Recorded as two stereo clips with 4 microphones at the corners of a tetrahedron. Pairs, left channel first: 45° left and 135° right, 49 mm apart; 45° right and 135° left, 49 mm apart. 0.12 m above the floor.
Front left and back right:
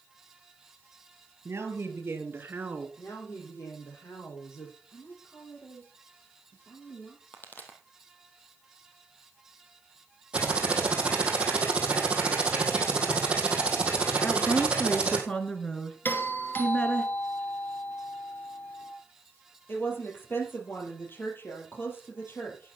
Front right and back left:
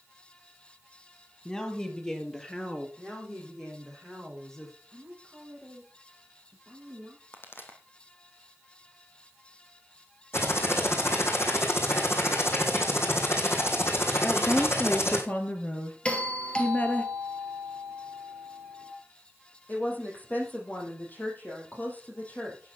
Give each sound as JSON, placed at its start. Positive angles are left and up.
{"t": 1.4, "sound": "a woman speaking", "azimuth_deg": -115, "distance_m": 3.0}
{"t": 3.0, "sound": "a woman speaking", "azimuth_deg": 40, "distance_m": 5.0}
{"t": 4.9, "sound": "a woman speaking", "azimuth_deg": 70, "distance_m": 4.5}
{"t": 7.3, "sound": "a pop", "azimuth_deg": -5, "distance_m": 2.0}
{"t": 10.3, "sound": "typing on a keyboard", "azimuth_deg": -65, "distance_m": 3.0}
{"t": 14.2, "sound": "a woman speaking", "azimuth_deg": -15, "distance_m": 2.0}
{"t": 16.1, "sound": "a doorbell", "azimuth_deg": 20, "distance_m": 2.0}
{"t": 19.7, "sound": "a woman speaking", "azimuth_deg": 5, "distance_m": 3.5}